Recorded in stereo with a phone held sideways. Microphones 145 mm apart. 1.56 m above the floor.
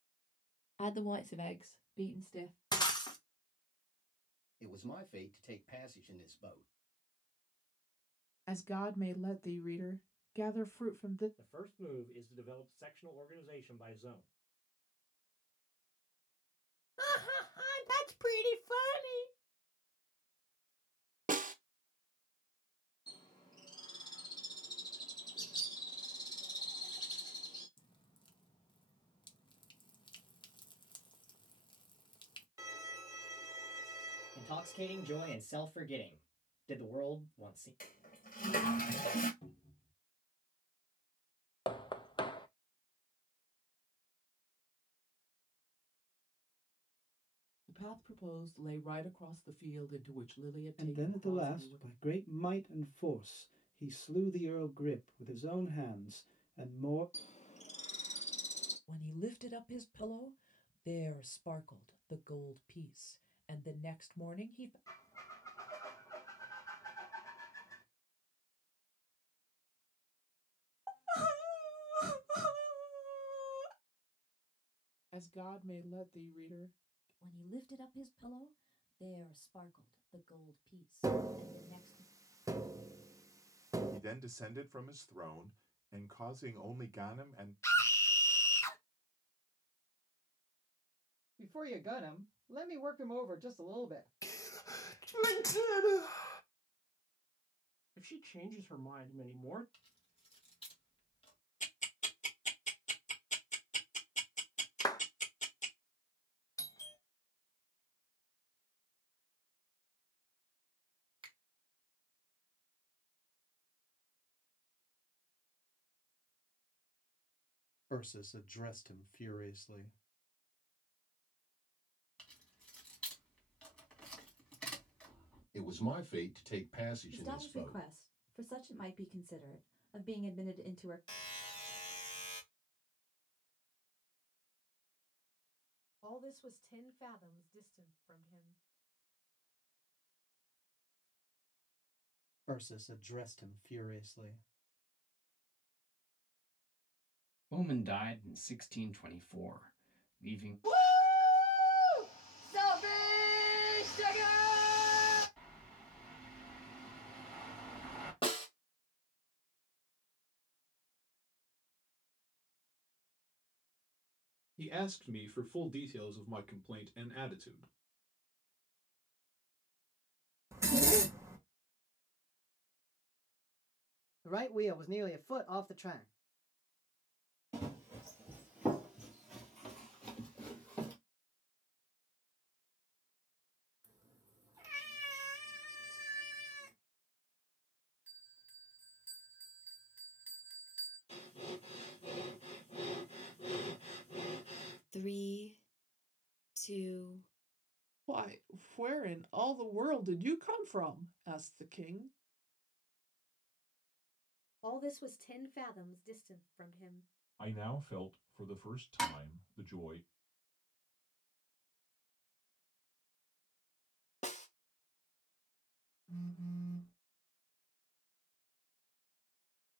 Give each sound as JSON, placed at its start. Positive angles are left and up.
{"t": 0.8, "sound": "a woman speaking", "side_deg": 50, "distance_m": 0.6}
{"t": 2.7, "sound": "breaking glass", "side_deg": 30, "distance_m": 0.9}
{"t": 4.6, "sound": "a man speaking", "side_deg": 70, "distance_m": 2.0}
{"t": 8.5, "sound": "a woman speaking", "side_deg": 20, "distance_m": 1.1}
{"t": 11.4, "sound": "a man speaking", "side_deg": 20, "distance_m": 1.6}
{"t": 17.0, "sound": "laughter", "side_deg": 25, "distance_m": 0.6}
{"t": 21.3, "sound": "a snare drum", "side_deg": -65, "distance_m": 0.6}
{"t": 23.1, "sound": "a bird", "side_deg": 30, "distance_m": 1.7}
{"t": 27.8, "sound": "dripping", "side_deg": 35, "distance_m": 0.8}
{"t": 32.6, "sound": "a violin", "side_deg": -25, "distance_m": 0.7}
{"t": 34.4, "sound": "a man speaking", "side_deg": 50, "distance_m": 2.0}
{"t": 37.8, "sound": "a toilet flushing", "side_deg": 80, "distance_m": 1.0}
{"t": 39.4, "sound": "a cupboard door", "side_deg": 45, "distance_m": 1.8}
{"t": 41.7, "sound": "knocking", "side_deg": 35, "distance_m": 0.5}
{"t": 47.7, "sound": "a woman speaking", "side_deg": 45, "distance_m": 1.8}
{"t": 50.8, "sound": "a man speaking", "side_deg": 60, "distance_m": 1.7}
{"t": 57.1, "sound": "a bird", "side_deg": 55, "distance_m": 0.5}
{"t": 58.9, "sound": "a woman speaking", "side_deg": 65, "distance_m": 0.8}
{"t": 64.9, "sound": "a squeak", "side_deg": 20, "distance_m": 0.8}
{"t": 70.9, "sound": "crying", "side_deg": 0, "distance_m": 1.6}
{"t": 75.1, "sound": "a woman speaking", "side_deg": 45, "distance_m": 1.3}
{"t": 77.2, "sound": "a woman speaking", "side_deg": 30, "distance_m": 1.6}
{"t": 81.0, "sound": "tapping", "side_deg": -20, "distance_m": 0.5}
{"t": 83.9, "sound": "a man speaking", "side_deg": -20, "distance_m": 1.2}
{"t": 87.6, "sound": "a scream", "side_deg": 20, "distance_m": 0.7}
{"t": 91.4, "sound": "a woman speaking", "side_deg": -25, "distance_m": 1.0}
{"t": 94.2, "sound": "a sneeze", "side_deg": 25, "distance_m": 0.7}
{"t": 98.0, "sound": "a woman speaking", "side_deg": 25, "distance_m": 2.0}
{"t": 99.7, "sound": "keys jangling", "side_deg": 40, "distance_m": 1.6}
{"t": 101.6, "sound": "ticking", "side_deg": 55, "distance_m": 1.6}
{"t": 104.8, "sound": "a clap", "side_deg": 25, "distance_m": 0.6}
{"t": 106.6, "sound": "a doorbell", "side_deg": 20, "distance_m": 0.6}
{"t": 111.2, "sound": "a finger snap", "side_deg": -35, "distance_m": 1.3}
{"t": 117.9, "sound": "a man speaking", "side_deg": 70, "distance_m": 0.9}
{"t": 122.2, "sound": "keys jangling", "side_deg": 10, "distance_m": 1.9}
{"t": 125.5, "sound": "a man speaking", "side_deg": 40, "distance_m": 2.5}
{"t": 127.1, "sound": "a woman speaking", "side_deg": 10, "distance_m": 1.5}
{"t": 131.1, "sound": "a buzzer", "side_deg": 35, "distance_m": 1.6}
{"t": 136.0, "sound": "a woman speaking", "side_deg": 30, "distance_m": 2.5}
{"t": 142.5, "sound": "a man speaking", "side_deg": 60, "distance_m": 1.3}
{"t": 147.5, "sound": "a man speaking", "side_deg": 80, "distance_m": 2.5}
{"t": 150.6, "sound": "a shout", "side_deg": 40, "distance_m": 2.0}
{"t": 155.4, "sound": "a bird", "side_deg": 5, "distance_m": 2.0}
{"t": 158.2, "sound": "a snare drum", "side_deg": 40, "distance_m": 2.0}
{"t": 164.6, "sound": "a man speaking", "side_deg": -5, "distance_m": 1.3}
{"t": 170.5, "sound": "a zipper", "side_deg": -20, "distance_m": 0.9}
{"t": 174.2, "sound": "a man speaking", "side_deg": 20, "distance_m": 1.0}
{"t": 177.5, "sound": "running footsteps", "side_deg": -20, "distance_m": 1.6}
{"t": 183.8, "sound": "a cat meowing", "side_deg": -20, "distance_m": 1.5}
{"t": 188.1, "sound": "a bell", "side_deg": -10, "distance_m": 1.8}
{"t": 191.1, "sound": "breathing", "side_deg": 45, "distance_m": 1.7}
{"t": 194.9, "sound": "a woman speaking", "side_deg": 50, "distance_m": 0.6}
{"t": 198.1, "sound": "a woman speaking", "side_deg": -60, "distance_m": 0.6}
{"t": 204.6, "sound": "a woman speaking", "side_deg": 80, "distance_m": 0.9}
{"t": 207.4, "sound": "a man speaking", "side_deg": 30, "distance_m": 2.5}
{"t": 209.0, "sound": "dishes clattering", "side_deg": 0, "distance_m": 0.6}
{"t": 214.2, "sound": "a snare drum", "side_deg": 55, "distance_m": 0.7}
{"t": 216.1, "sound": "a phone buzzing", "side_deg": 25, "distance_m": 3.0}